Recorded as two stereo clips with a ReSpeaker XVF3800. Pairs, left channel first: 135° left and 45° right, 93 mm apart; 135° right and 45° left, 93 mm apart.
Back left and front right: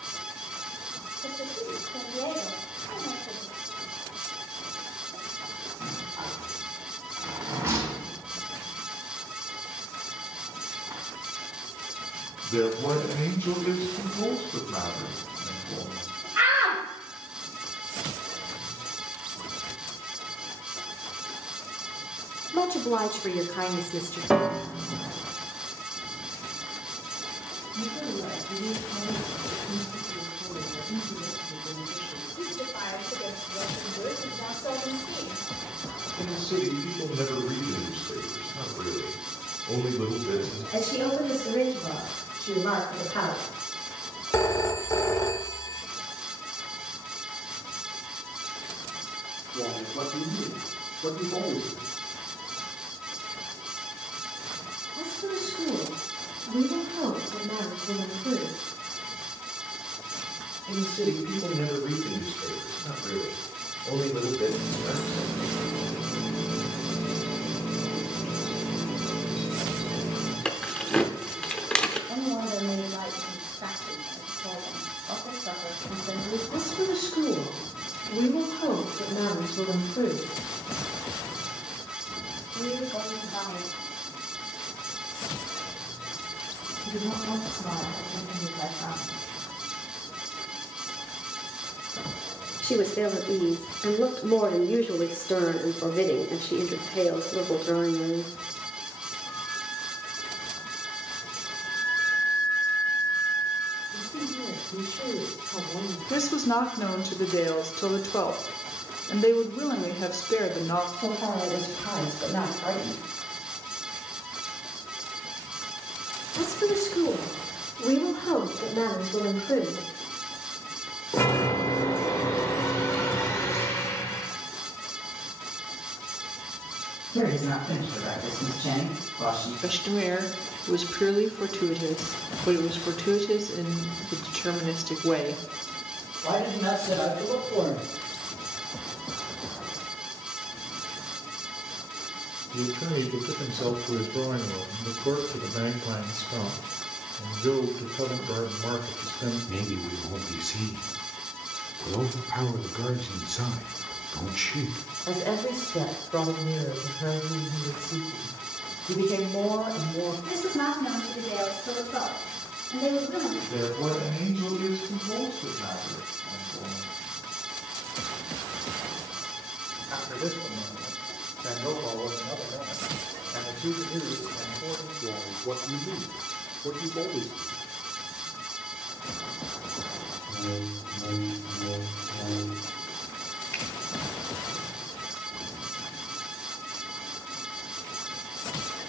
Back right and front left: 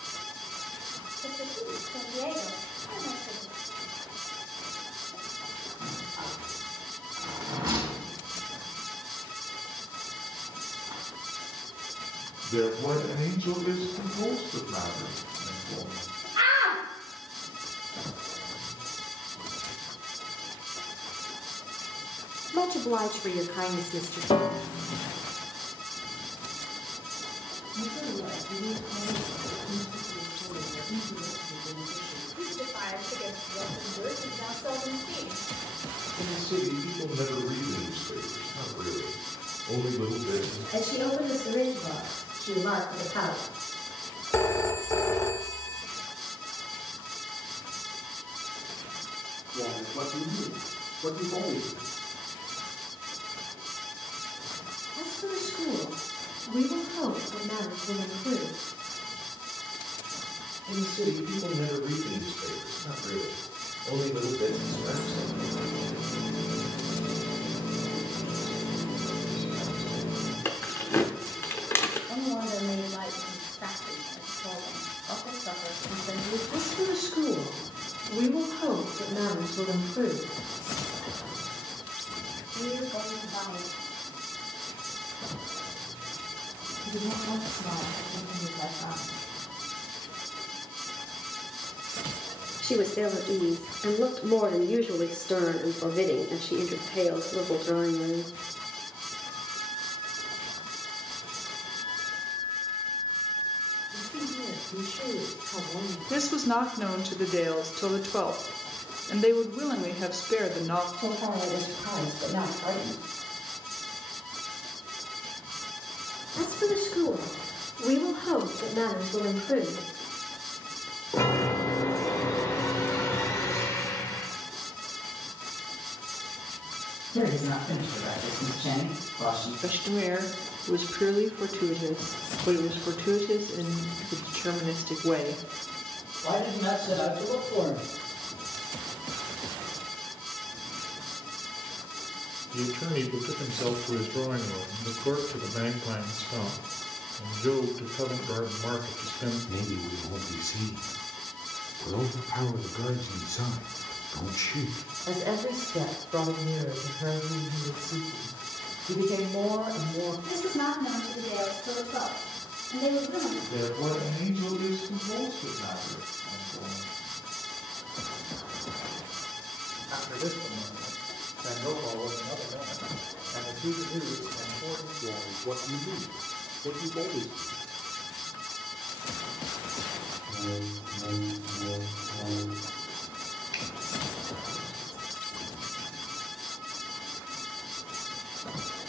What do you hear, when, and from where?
1.2 s a woman speaking: 115° left, 2.5 m
5.8 s a rattle: 15° left, 3.5 m
12.4 s a man speaking: 160° right, 3.5 m
16.4 s a shout: 20° left, 1.6 m
22.5 s a woman speaking: straight behind, 0.9 m
24.3 s a piano: 130° right, 0.6 m
27.7 s a woman speaking: 125° right, 4.5 m
32.4 s a woman speaking: 110° left, 1.7 m
36.2 s a man speaking: 25° left, 2 m
40.7 s a woman speaking: 170° right, 4.5 m
44.3 s a phone ringing: 175° left, 0.5 m
49.5 s a man speaking: 170° left, 3.5 m
55.0 s a woman speaking: 55° right, 2 m
60.7 s a man speaking: 70° left, 2.5 m
64.5 s a running tap: 135° right, 3.5 m
70.5 s keys jangling: 155° right, 0.7 m
72.1 s a woman speaking: 70° right, 2.5 m
76.5 s a woman speaking: 135° left, 1.5 m
82.5 s a woman speaking: 170° right, 2 m
86.8 s a woman speaking: 145° right, 4 m
92.6 s a woman speaking: 165° left, 0.8 m
99.3 s a flute: 155° right, 0.8 m
103.9 s a woman speaking: 155° left, 1.6 m
106.1 s a woman speaking: 135° left, 0.8 m
111.0 s a woman speaking: 65° left, 3 m
116.4 s a woman speaking: 165° left, 1.3 m
121.1 s a chime: 175° right, 1.1 m
127.1 s a man speaking: 175° right, 4.5 m
129.6 s a woman speaking: 35° left, 0.7 m
136.2 s a man speaking: 100° right, 3.5 m
142.5 s a man speaking: 30° right, 1.3 m
149.5 s a man speaking: 125° right, 1.0 m
155.1 s a woman speaking: 80° left, 1.7 m
160.2 s a woman speaking: 155° right, 4.5 m
163.4 s a man speaking: 125° right, 3.5 m
169.9 s a man speaking: 15° left, 1.6 m
175.0 s a man speaking: 25° left, 0.8 m
180.3 s a whoosh: 160° left, 2 m
183.5 s a finger snap: 80° left, 1.0 m